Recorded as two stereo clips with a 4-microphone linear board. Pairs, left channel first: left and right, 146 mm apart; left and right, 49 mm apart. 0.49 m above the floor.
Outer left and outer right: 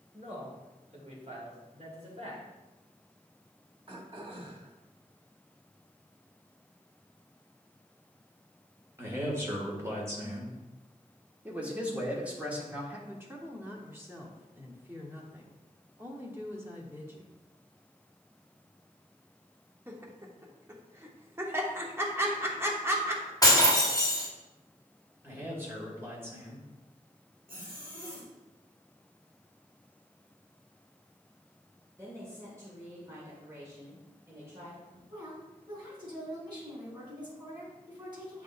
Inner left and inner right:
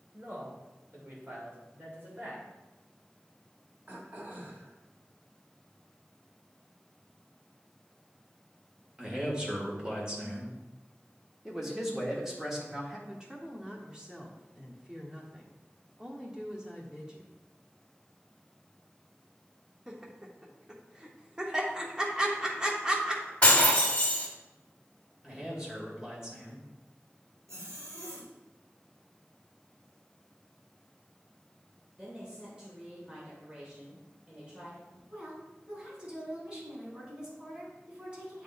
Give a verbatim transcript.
No, agreed Philo, that is a fact. I have, sir, replied Sam. It was his way of expressing how happy. But trouble not yourself, and fear nothing. Only do as I bid you. I have, sir, replied Sam. Then they sent to read my declaration, and they tried. Well, you'll have to do a little missionary work in this quarter before taking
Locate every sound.
0.1 s a man speaking: 50° right (ahead or behind), 2 m; by 2.5 s 45° right (ahead or behind), 2 m
3.9 s throat clearing: 40° right (ahead or behind), 1.7 m
9.0 s a man speaking: 20° right (ahead or behind), 2 m
11.4 s a man speaking: 10° right (ahead or behind), 1.5 m
13.1 s a woman speaking: 15° right (ahead or behind), 1.2 m
19.9 s laughter: 15° right (ahead or behind), 1.0 m
23.4 s breaking glass: 25° left (ahead or behind), 1.4 m
25.2 s a man speaking: 15° right (ahead or behind), 2 m
27.5 s a zipper: 80° right, 3 m
32.0 s a woman speaking: 20° right (ahead or behind), 1.9 m
35.1 s a woman speaking: 30° right (ahead or behind), 3.5 m